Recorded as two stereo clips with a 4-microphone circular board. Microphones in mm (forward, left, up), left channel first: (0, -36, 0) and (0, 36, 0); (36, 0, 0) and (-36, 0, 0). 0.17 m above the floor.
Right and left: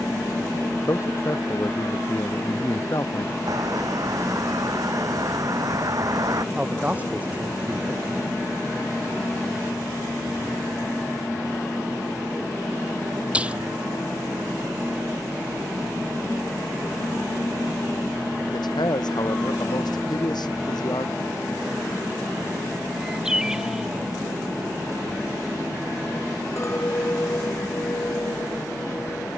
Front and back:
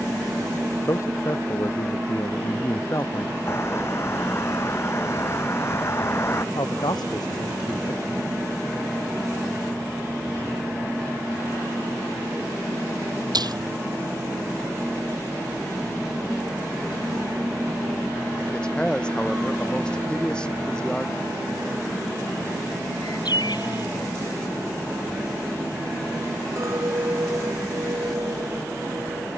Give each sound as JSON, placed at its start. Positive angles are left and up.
{"t": 0.9, "sound": "a man speaking", "azimuth_deg": -45}
{"t": 3.5, "sound": "a bird", "azimuth_deg": 55}
{"t": 6.5, "sound": "a man speaking", "azimuth_deg": 20}
{"t": 13.3, "sound": "a splash", "azimuth_deg": 160}
{"t": 18.5, "sound": "a man speaking", "azimuth_deg": -75}
{"t": 23.0, "sound": "a bird", "azimuth_deg": 10}
{"t": 26.6, "sound": "a clink", "azimuth_deg": -140}